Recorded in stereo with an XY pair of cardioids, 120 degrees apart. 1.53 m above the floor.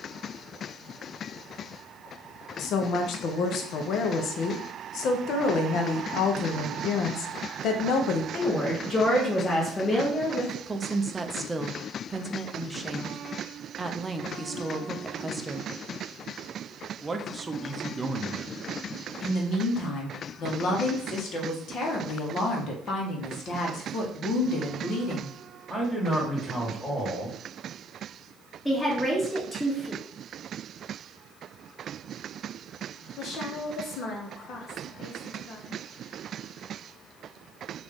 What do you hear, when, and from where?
2.6 s a woman speaking: 70° left, 0.7 m
8.3 s a woman speaking: 30° left, 0.9 m
10.7 s a woman speaking: 10° right, 0.5 m
17.0 s a man speaking: 20° right, 0.5 m
19.2 s a woman speaking: 65° left, 1.0 m
25.7 s a man speaking: 5° left, 1.8 m
28.6 s a woman speaking: 10° left, 1.6 m
33.2 s a woman speaking: 65° left, 1.0 m